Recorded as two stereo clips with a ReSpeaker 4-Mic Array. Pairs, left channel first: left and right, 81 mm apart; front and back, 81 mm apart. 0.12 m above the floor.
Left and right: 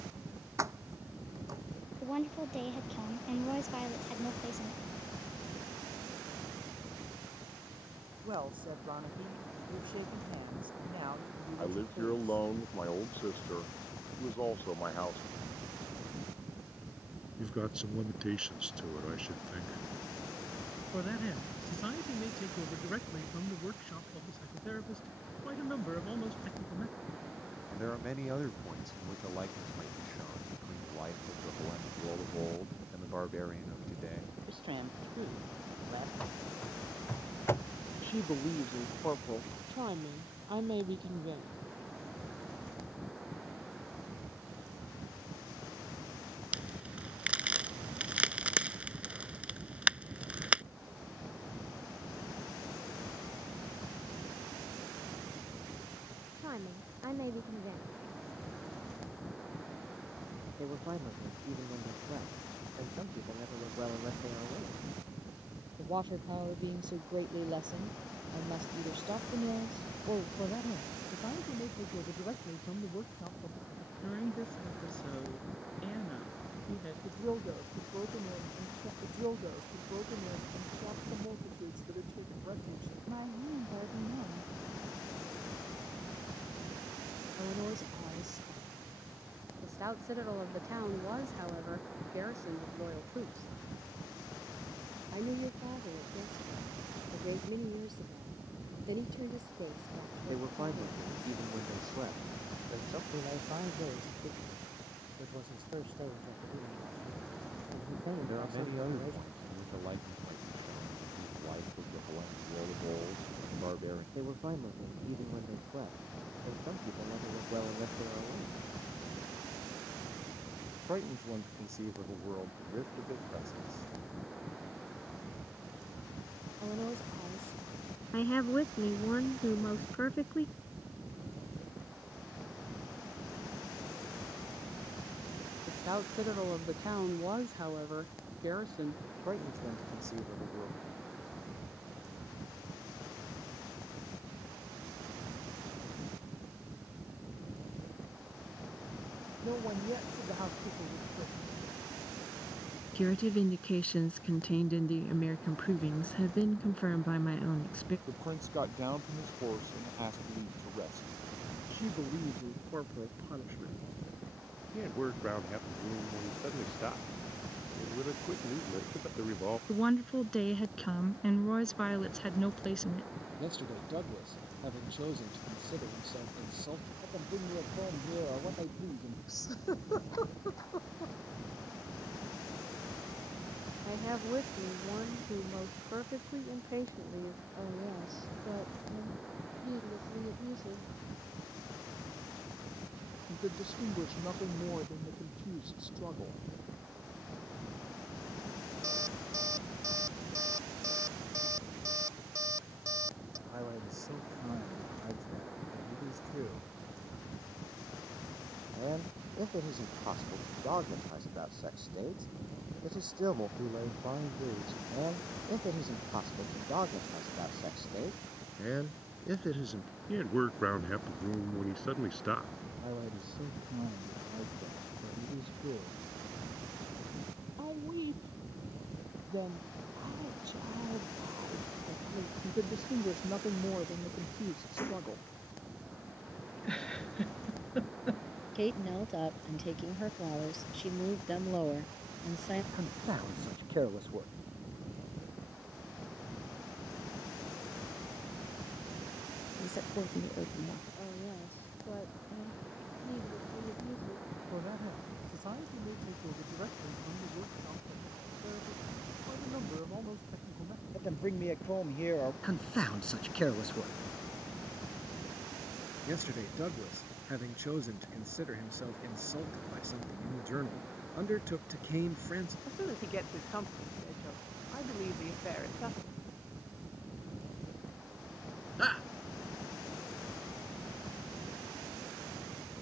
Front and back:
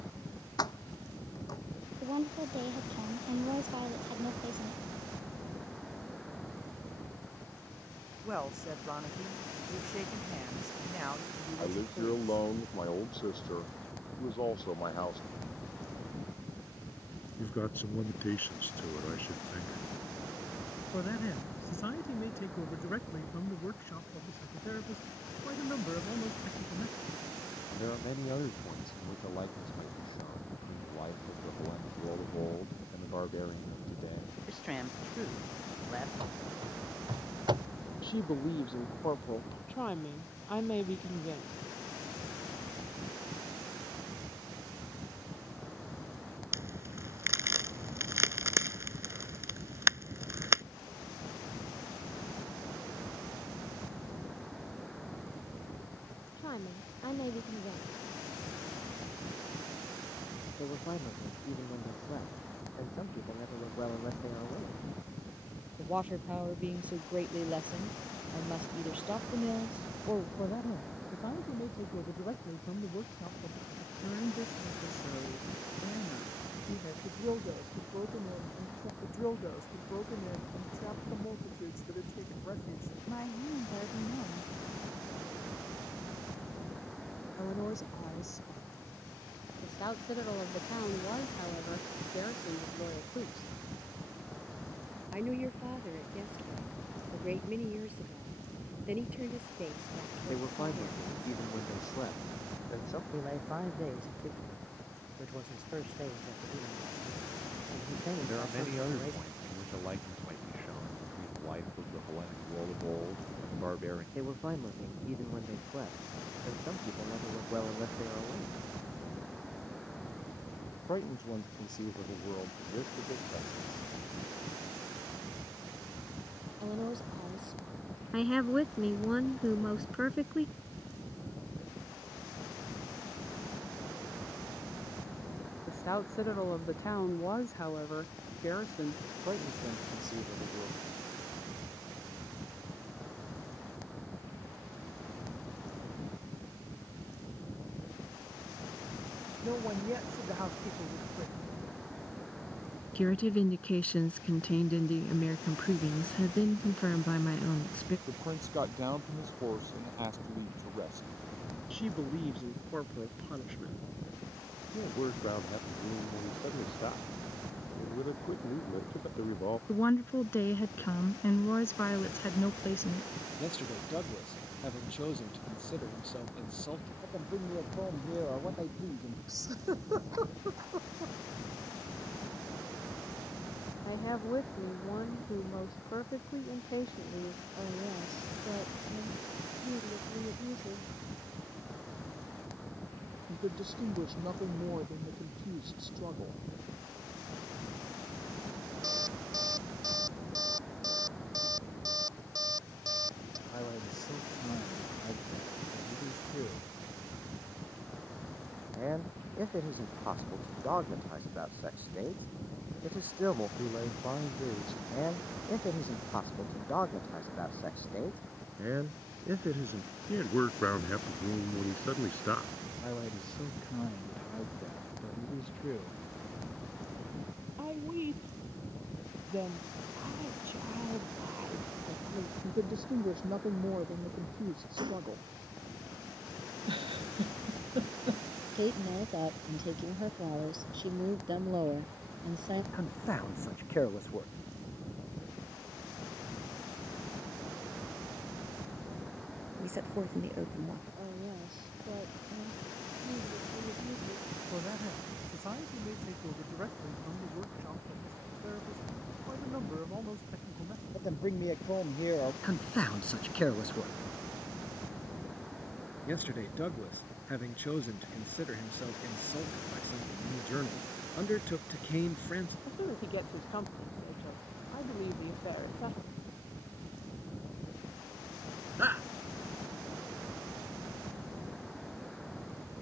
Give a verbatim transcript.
The wonderful day had come, and Roy's violets had no place in it. Well, said Ronicky, we've shaken hands. Now you can do as you please. I lived here alone with my old sister, who was also my housekeeper. You've got some limitations to it, I should think. For that end, society may take over directly from the workshop of the psychotherapist quite a number of almost technical methods. And there are many other points in which a likeness might be shown between the life of the Valenzuela of old and the barbarian of today. Istram, true. Left. She believes in Corporal. Try me. I may be convinced. Try me. I may be convinced. They were fine looking, even when they slept. And some people never look well unless they are awake. The water power being so greatly lessened, I must either stop the mill, or for that end, society may take over directly from the workshop of the psychotherapist. During this episode, Anna, who had the drill ghost, had broken in and kept the drill ghost, had broken in and trapped the multitudes that had taken refuge. My hands are benumbed. Eleanor's eyes sparkled. The stout citadel of the town was, however, garrisoned with loyal troops. I knew your father at Guestwick a great many years ago. Then he turned his face back toward They were fine looking, even when they slept. And some He lay five days asleep. It was his first phase of the dreaming master, and he feigned. And there are many other points in which a likeness might be shown between the life of the Valenzuela of old and the barbarian. They were fine looking, even when they slept. And some people never look well unless they are awake. Frightens one to conceive of a world bereft of their presence. Eleanor's eyes sparkled. I have with me one who most perfectly The stout citadel of the town was, however, garrisoned. Frightens one to conceive of a world. No one yet, said the housekeeper with quickness. Curative indications contained in the American provings have been confirmed by my own experience. The prince got down from his horse and asked leave to rest. She believes in corporal punishment. He had worked round half the room when he suddenly stopped, and with a quick movement took up the revolver. The wonderful day had come, and Roy's violets had no place in it. Yesterday, Douglas, having chosen to consider himself insulted, let them bring me a comb here or what they please. I have with me one who most perfectly and patiently is, oh yes, but uh, needlessly abusive. He could distinguish nothing more than the confused struggle. Twilight is so kind, it hides that, and it is true. And if it isn't possible to dogmatize about such states, it is still more. He lay five days. And if it isn't possible to dogmatize about such states, and if it isn't. He had worked round half the room when he suddenly stopped. Twilight is so kind, it hides that, but it is true. I weep. Then, hide, child, hide quickly. He could distinguish nothing more than the confused struggle. Kate knelt up, and taking her flowers, she moved them lower, and sang. Confound such careless work. We set forth in the open walk. Oh yes, but uh, needlessly abusive. For that end, society may take over directly from the workshop of the psychotherapist quite a number of almost technical methods. Let them bring me a comb here or confound such careless work. Yesterday, Douglas, having chosen to consider himself insulted by something in the journal, undertook to cane Francis. As soon as he gets his company, Jacob, I believe the affair is settled. Ah!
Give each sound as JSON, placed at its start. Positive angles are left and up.
{"t": 0.6, "sound": "keys jangling", "azimuth_deg": -35}
{"t": 2.0, "sound": "a woman speaking", "azimuth_deg": 180}
{"t": 8.2, "sound": "a man speaking", "azimuth_deg": -100}
{"t": 11.6, "sound": "a man speaking", "azimuth_deg": 25}
{"t": 17.4, "sound": "a man speaking", "azimuth_deg": -20}
{"t": 20.9, "sound": "a man speaking", "azimuth_deg": 20}
{"t": 27.7, "sound": "a man speaking", "azimuth_deg": 0}
{"t": 34.5, "sound": "a man speaking", "azimuth_deg": -95}
{"t": 36.2, "sound": "running footsteps", "azimuth_deg": 165}
{"t": 38.0, "sound": "a woman speaking", "azimuth_deg": 25}
{"t": 39.7, "sound": "a woman speaking", "azimuth_deg": -75}
{"t": 46.5, "sound": "a crack", "azimuth_deg": -155}
{"t": 56.4, "sound": "a woman speaking", "azimuth_deg": -40}
{"t": 60.6, "sound": "a man speaking", "azimuth_deg": -40}
{"t": 65.8, "sound": "a woman speaking", "azimuth_deg": -110}
{"t": 70.4, "sound": "a man speaking", "azimuth_deg": 35}
{"t": 74.0, "sound": "a woman speaking", "azimuth_deg": 20}
{"t": 77.0, "sound": "a woman speaking", "azimuth_deg": -160}
{"t": 79.0, "sound": "a woman speaking", "azimuth_deg": -60}
{"t": 83.1, "sound": "a woman speaking", "azimuth_deg": -60}
{"t": 87.4, "sound": "a woman speaking", "azimuth_deg": -50}
{"t": 89.6, "sound": "a woman speaking", "azimuth_deg": -35}
{"t": 95.1, "sound": "a woman speaking", "azimuth_deg": -110}
{"t": 100.3, "sound": "a man speaking", "azimuth_deg": -50}
{"t": 103.1, "sound": "a man speaking", "azimuth_deg": -105}
{"t": 108.2, "sound": "a man speaking", "azimuth_deg": -105}
{"t": 114.2, "sound": "a man speaking", "azimuth_deg": -105}
{"t": 120.7, "sound": "a man speaking", "azimuth_deg": -35}
{"t": 126.6, "sound": "a woman speaking", "azimuth_deg": -150}
{"t": 128.1, "sound": "a woman speaking", "azimuth_deg": 105}
{"t": 135.7, "sound": "a woman speaking", "azimuth_deg": -50}
{"t": 139.0, "sound": "a man speaking", "azimuth_deg": -145}
{"t": 149.4, "sound": "a woman speaking", "azimuth_deg": -120}
{"t": 152.9, "sound": "a woman speaking", "azimuth_deg": 45}
{"t": 158.1, "sound": "a man speaking", "azimuth_deg": -135}
{"t": 161.7, "sound": "a woman speaking", "azimuth_deg": -100}
{"t": 164.7, "sound": "a man speaking", "azimuth_deg": 5}
{"t": 169.7, "sound": "a woman speaking", "azimuth_deg": 15}
{"t": 173.4, "sound": "a man speaking", "azimuth_deg": -80}
{"t": 177.0, "sound": "a man speaking", "azimuth_deg": -95}
{"t": 179.3, "sound": "a giggle", "azimuth_deg": 135}
{"t": 183.8, "sound": "a woman speaking", "azimuth_deg": -40}
{"t": 187.6, "sound": "a woman speaking", "azimuth_deg": -130}
{"t": 193.3, "sound": "a woman speaking", "azimuth_deg": -165}
{"t": 198.8, "sound": "an alarm clock", "azimuth_deg": -140}
{"t": 203.5, "sound": "a man speaking", "azimuth_deg": -40}
{"t": 208.8, "sound": "a man speaking", "azimuth_deg": -110}
{"t": 213.6, "sound": "a man speaking", "azimuth_deg": -85}
{"t": 214.9, "sound": "a man speaking", "azimuth_deg": -70}
{"t": 218.6, "sound": "a man speaking", "azimuth_deg": 175}
{"t": 220.1, "sound": "a man speaking", "azimuth_deg": 15}
{"t": 222.8, "sound": "a man speaking", "azimuth_deg": -80}
{"t": 227.6, "sound": "a woman speaking", "azimuth_deg": -120}
{"t": 232.4, "sound": "a woman speaking", "azimuth_deg": -170}
{"t": 234.8, "sound": "a gunshot", "azimuth_deg": 155}
{"t": 236.6, "sound": "a giggle", "azimuth_deg": 170}
{"t": 238.6, "sound": "a woman speaking", "azimuth_deg": 175}
{"t": 242.7, "sound": "a man speaking", "azimuth_deg": -60}
{"t": 249.6, "sound": "a woman speaking", "azimuth_deg": 125}
{"t": 251.0, "sound": "a woman speaking", "azimuth_deg": 160}
{"t": 254.5, "sound": "a man speaking", "azimuth_deg": -120}
{"t": 260.9, "sound": "a man speaking", "azimuth_deg": 35}
{"t": 262.4, "sound": "a man speaking", "azimuth_deg": 35}
{"t": 266.1, "sound": "a man speaking", "azimuth_deg": -55}
{"t": 272.7, "sound": "a woman speaking", "azimuth_deg": 15}
{"t": 278.8, "sound": "a shout", "azimuth_deg": 175}